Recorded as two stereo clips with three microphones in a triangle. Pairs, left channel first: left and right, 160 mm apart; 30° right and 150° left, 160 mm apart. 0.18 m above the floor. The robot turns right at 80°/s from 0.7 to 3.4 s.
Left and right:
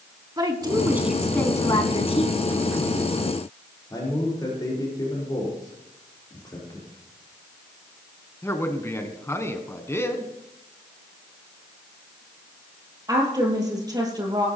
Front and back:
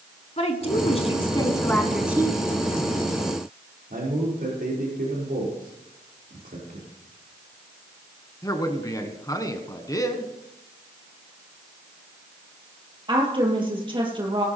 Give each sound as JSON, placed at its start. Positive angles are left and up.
{"t": 0.4, "sound": "a woman speaking", "azimuth_deg": -40, "distance_m": 1.4}
{"t": 3.9, "sound": "a man speaking", "azimuth_deg": 150, "distance_m": 4.5}
{"t": 8.4, "sound": "a man speaking", "azimuth_deg": 25, "distance_m": 1.4}
{"t": 13.1, "sound": "a woman speaking", "azimuth_deg": -155, "distance_m": 3.5}